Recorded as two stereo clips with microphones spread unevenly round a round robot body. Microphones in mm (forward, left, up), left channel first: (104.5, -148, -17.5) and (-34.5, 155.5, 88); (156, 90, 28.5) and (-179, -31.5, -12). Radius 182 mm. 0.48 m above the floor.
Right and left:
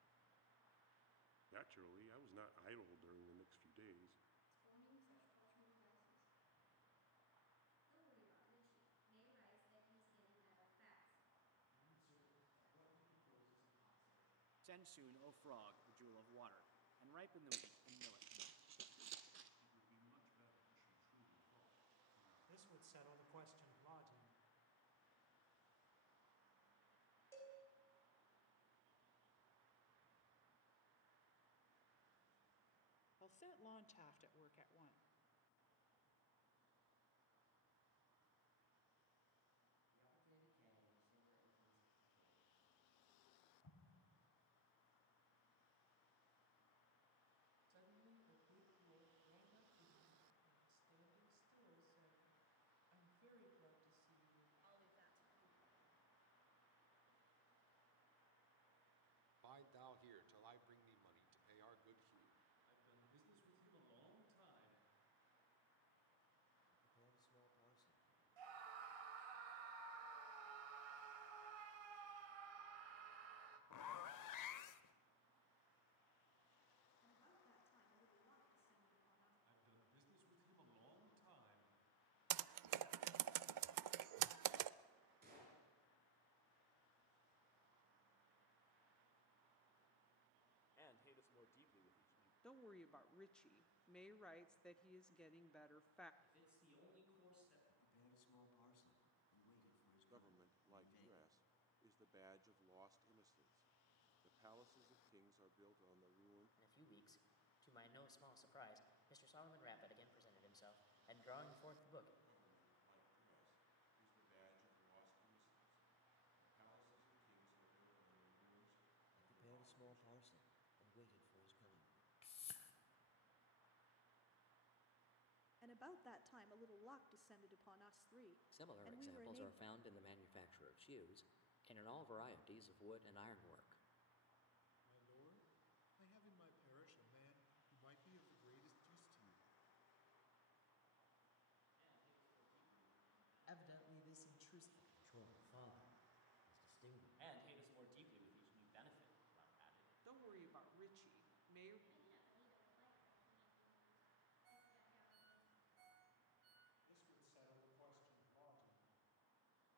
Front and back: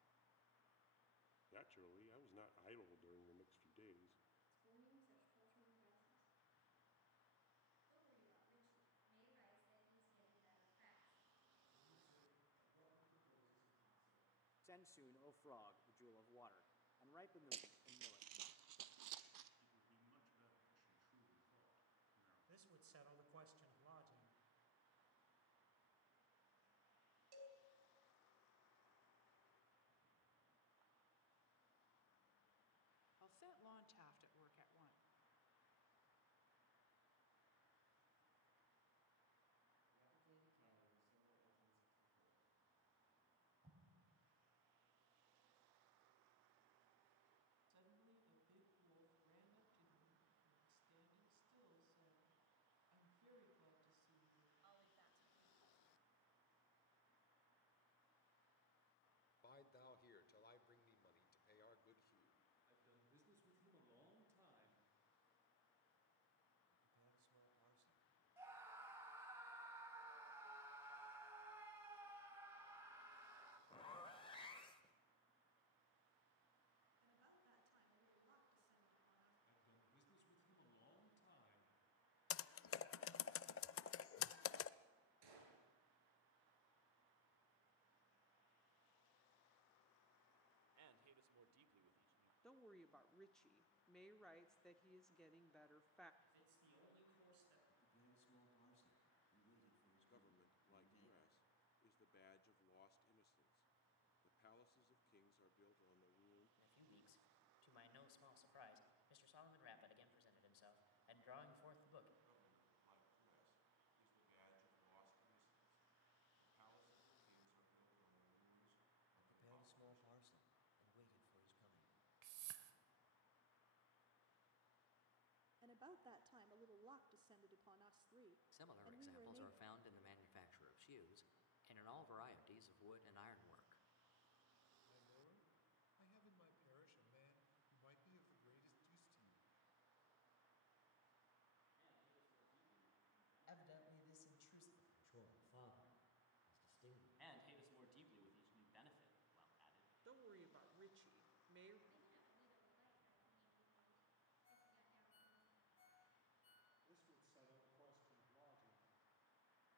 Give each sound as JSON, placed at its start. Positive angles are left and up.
{"t": 1.5, "sound": "a man speaking", "azimuth_deg": 80, "distance_m": 0.7}
{"t": 4.5, "sound": "a woman speaking", "azimuth_deg": -90, "distance_m": 8.0}
{"t": 7.9, "sound": "a woman speaking", "azimuth_deg": 175, "distance_m": 7.5}
{"t": 11.7, "sound": "a man speaking", "azimuth_deg": -125, "distance_m": 8.0}
{"t": 14.6, "sound": "a man speaking", "azimuth_deg": 105, "distance_m": 0.7}
{"t": 17.5, "sound": "running footsteps", "azimuth_deg": 125, "distance_m": 0.5}
{"t": 19.6, "sound": "a man speaking", "azimuth_deg": 150, "distance_m": 5.0}
{"t": 22.5, "sound": "a man speaking", "azimuth_deg": 155, "distance_m": 2.5}
{"t": 27.3, "sound": "a cowbell", "azimuth_deg": -145, "distance_m": 4.0}
{"t": 33.2, "sound": "a woman speaking", "azimuth_deg": -20, "distance_m": 1.2}
{"t": 39.9, "sound": "a man speaking", "azimuth_deg": 155, "distance_m": 8.5}
{"t": 43.6, "sound": "an explosion", "azimuth_deg": -90, "distance_m": 2.5}
{"t": 47.7, "sound": "a woman speaking", "azimuth_deg": 160, "distance_m": 4.0}
{"t": 54.6, "sound": "a woman speaking", "azimuth_deg": -170, "distance_m": 3.0}
{"t": 59.4, "sound": "a man speaking", "azimuth_deg": 85, "distance_m": 1.4}
{"t": 62.7, "sound": "a man speaking", "azimuth_deg": 115, "distance_m": 6.5}
{"t": 66.7, "sound": "a man speaking", "azimuth_deg": -135, "distance_m": 2.5}
{"t": 68.4, "sound": "a scream", "azimuth_deg": 120, "distance_m": 3.0}
{"t": 73.7, "sound": "a zipper", "azimuth_deg": -60, "distance_m": 1.1}
{"t": 77.0, "sound": "a woman speaking", "azimuth_deg": -145, "distance_m": 5.0}
{"t": 79.5, "sound": "a man speaking", "azimuth_deg": 85, "distance_m": 4.5}
{"t": 82.3, "sound": "typing on a keyboard", "azimuth_deg": 75, "distance_m": 0.6}
{"t": 85.2, "sound": "a gunshot", "azimuth_deg": 180, "distance_m": 7.0}
{"t": 90.8, "sound": "a man speaking", "azimuth_deg": -135, "distance_m": 1.2}
{"t": 92.4, "sound": "a woman speaking", "azimuth_deg": -85, "distance_m": 0.7}
{"t": 96.2, "sound": "a man speaking", "azimuth_deg": -155, "distance_m": 7.0}
{"t": 97.7, "sound": "a man speaking", "azimuth_deg": -55, "distance_m": 4.0}
{"t": 100.1, "sound": "a man speaking", "azimuth_deg": 0, "distance_m": 0.7}
{"t": 106.6, "sound": "a man speaking", "azimuth_deg": 5, "distance_m": 2.5}
{"t": 112.2, "sound": "a man speaking", "azimuth_deg": 175, "distance_m": 5.0}
{"t": 119.2, "sound": "a man speaking", "azimuth_deg": 0, "distance_m": 2.0}
{"t": 122.2, "sound": "a whoosh", "azimuth_deg": -130, "distance_m": 1.4}
{"t": 125.6, "sound": "a woman speaking", "azimuth_deg": -115, "distance_m": 0.9}
{"t": 128.5, "sound": "a man speaking", "azimuth_deg": -15, "distance_m": 1.2}
{"t": 134.8, "sound": "a man speaking", "azimuth_deg": -30, "distance_m": 1.8}
{"t": 141.8, "sound": "a man speaking", "azimuth_deg": 105, "distance_m": 8.5}
{"t": 143.5, "sound": "a woman speaking", "azimuth_deg": -25, "distance_m": 2.5}
{"t": 144.8, "sound": "a man speaking", "azimuth_deg": -35, "distance_m": 2.0}
{"t": 147.2, "sound": "a man speaking", "azimuth_deg": 110, "distance_m": 4.5}
{"t": 150.1, "sound": "a woman speaking", "azimuth_deg": 155, "distance_m": 1.5}
{"t": 151.9, "sound": "a woman speaking", "azimuth_deg": 145, "distance_m": 8.5}
{"t": 154.4, "sound": "a ringtone", "azimuth_deg": 95, "distance_m": 6.0}
{"t": 156.8, "sound": "a man speaking", "azimuth_deg": -80, "distance_m": 10.0}